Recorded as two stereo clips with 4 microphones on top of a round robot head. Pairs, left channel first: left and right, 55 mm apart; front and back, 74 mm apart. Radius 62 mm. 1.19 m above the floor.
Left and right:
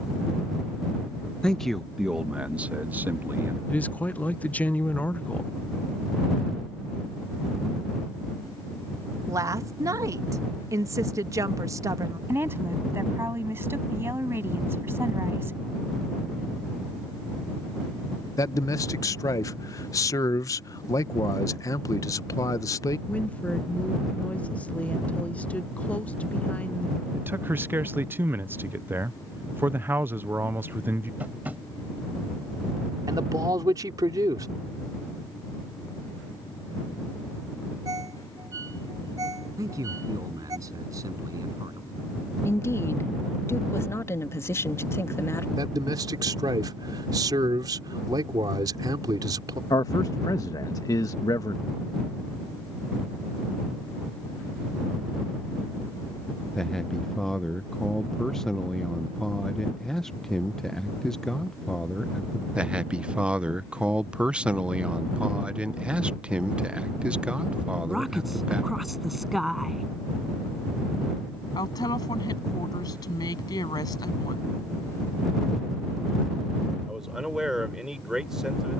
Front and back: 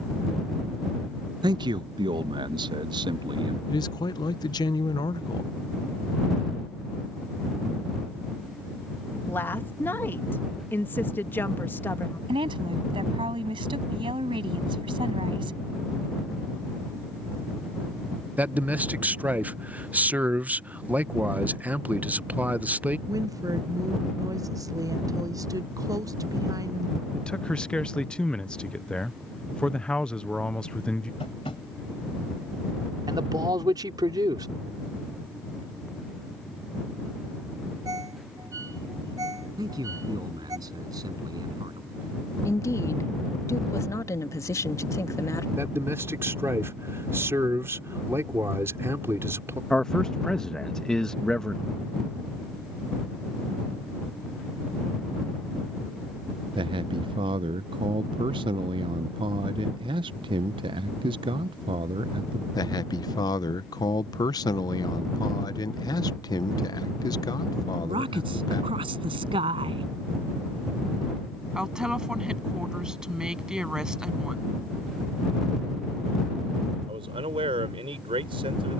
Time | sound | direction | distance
1.4 | a man speaking | 165° left | ?
3.7 | a man speaking | 25° left | ?
9.3 | a woman speaking | 65° right | ?
12.3 | a woman speaking | 150° right | ?
18.4 | a man speaking | 110° left | ?
23.1 | a woman speaking | 155° left | ?
27.1 | a man speaking | 70° right | ?
31.2 | tapping | 35° right | ?
33.1 | a man speaking | 130° right | ?
37.9 | a ringtone | 125° right | ?
39.6 | a man speaking | 130° right | ?
42.5 | a woman speaking | 50° left | ?
45.6 | a man speaking | 115° right | ?
49.7 | a man speaking | 85° left | ?
56.5 | a man speaking | 175° left | ?
62.5 | a man speaking | 20° right | ?
67.8 | a woman speaking | straight behind | ?
71.5 | a woman speaking | 100° left | ?
76.9 | a man speaking | 175° right | ?